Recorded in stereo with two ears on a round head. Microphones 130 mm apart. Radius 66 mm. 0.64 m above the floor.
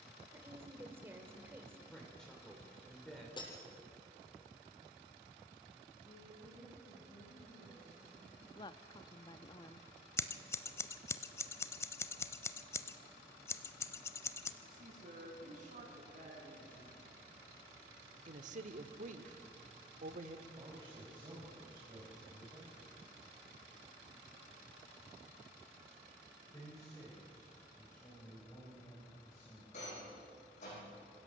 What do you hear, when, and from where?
0.3 s a woman speaking: 15° right (ahead or behind), 2.5 m
1.9 s a woman speaking: 5° left (ahead or behind), 2.5 m
3.4 s breaking glass: 35° left (ahead or behind), 4 m
6.0 s a woman speaking: 35° left (ahead or behind), 9 m
8.6 s a woman speaking: 30° left (ahead or behind), 0.6 m
10.2 s scissors: 20° left (ahead or behind), 0.6 m
14.6 s a man speaking: 60° right (ahead or behind), 5 m
18.3 s a woman speaking: 55° right (ahead or behind), 1.4 m
20.6 s a man speaking: 30° right (ahead or behind), 4 m
26.5 s a man speaking: 20° left (ahead or behind), 3.5 m
29.7 s a rattle: 50° left (ahead or behind), 8.5 m